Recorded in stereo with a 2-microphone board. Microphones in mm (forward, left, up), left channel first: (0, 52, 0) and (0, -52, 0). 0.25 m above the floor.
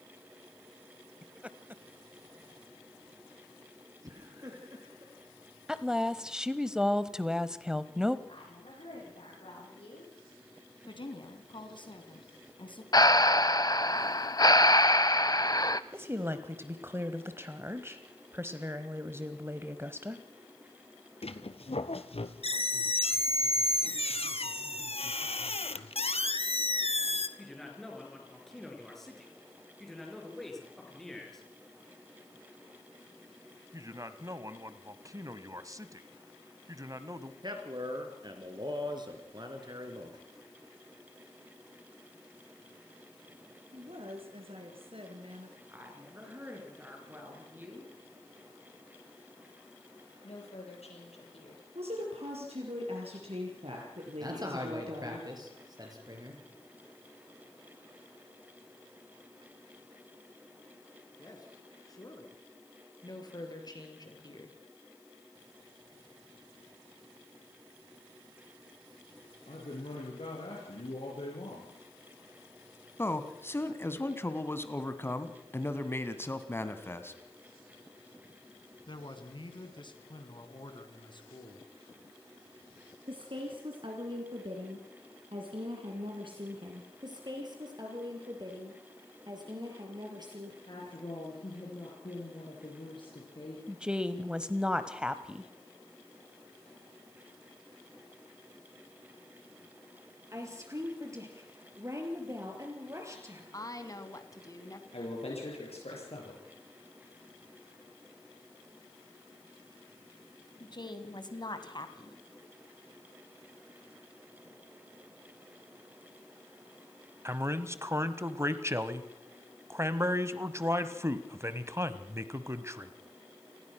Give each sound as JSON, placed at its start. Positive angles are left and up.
{"t": 1.2, "sound": "laughter", "side_deg": -10, "distance_m": 1.3}
{"t": 5.7, "sound": "a woman speaking", "side_deg": -5, "distance_m": 0.9}
{"t": 8.3, "sound": "a woman speaking", "side_deg": 70, "distance_m": 9.0}
{"t": 10.9, "sound": "a woman speaking", "side_deg": 55, "distance_m": 3.0}
{"t": 12.9, "sound": "breathing", "side_deg": 40, "distance_m": 0.6}
{"t": 15.9, "sound": "a woman speaking", "side_deg": -25, "distance_m": 1.1}
{"t": 21.2, "sound": "a squeak", "side_deg": 75, "distance_m": 1.1}
{"t": 27.4, "sound": "a man speaking", "side_deg": 5, "distance_m": 5.0}
{"t": 33.7, "sound": "a man speaking", "side_deg": -35, "distance_m": 1.4}
{"t": 37.4, "sound": "a man speaking", "side_deg": -45, "distance_m": 3.5}
{"t": 43.7, "sound": "a woman speaking", "side_deg": -65, "distance_m": 4.5}
{"t": 45.7, "sound": "a woman speaking", "side_deg": -20, "distance_m": 4.0}
{"t": 50.2, "sound": "a woman speaking", "side_deg": 80, "distance_m": 6.0}
{"t": 51.8, "sound": "a woman speaking", "side_deg": -75, "distance_m": 5.5}
{"t": 54.2, "sound": "a man speaking", "side_deg": -35, "distance_m": 5.0}
{"t": 61.2, "sound": "a man speaking", "side_deg": 40, "distance_m": 4.0}
{"t": 63.0, "sound": "a woman speaking", "side_deg": 40, "distance_m": 4.0}
{"t": 69.5, "sound": "a man speaking", "side_deg": 70, "distance_m": 5.0}
{"t": 73.0, "sound": "a man speaking", "side_deg": 20, "distance_m": 1.7}
{"t": 78.9, "sound": "a man speaking", "side_deg": 50, "distance_m": 2.5}
{"t": 83.1, "sound": "a woman speaking", "side_deg": -55, "distance_m": 2.5}
{"t": 87.0, "sound": "a woman speaking", "side_deg": -40, "distance_m": 4.5}
{"t": 90.7, "sound": "a woman speaking", "side_deg": 50, "distance_m": 5.0}
{"t": 93.7, "sound": "a woman speaking", "side_deg": -10, "distance_m": 1.0}
{"t": 100.3, "sound": "a woman speaking", "side_deg": -30, "distance_m": 5.0}
{"t": 103.5, "sound": "a woman speaking", "side_deg": 35, "distance_m": 2.5}
{"t": 104.9, "sound": "a man speaking", "side_deg": 80, "distance_m": 6.5}
{"t": 110.6, "sound": "a woman speaking", "side_deg": 45, "distance_m": 2.0}
{"t": 117.2, "sound": "a man speaking", "side_deg": -25, "distance_m": 1.2}